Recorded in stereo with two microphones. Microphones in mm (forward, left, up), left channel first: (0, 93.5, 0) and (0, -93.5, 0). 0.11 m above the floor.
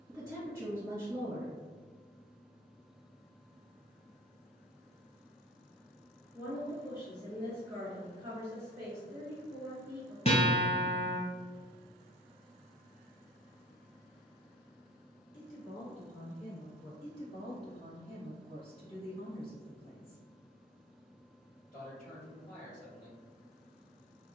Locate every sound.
0.1 s a woman speaking: 15° right (ahead or behind), 1.9 m
6.3 s a woman speaking: 15° right (ahead or behind), 1.4 m
10.2 s a guitar: 35° left (ahead or behind), 0.9 m
15.3 s a woman speaking: centre (ahead or behind), 1.8 m
17.0 s a woman speaking: 30° left (ahead or behind), 1.9 m
21.7 s a man speaking: 30° left (ahead or behind), 1.8 m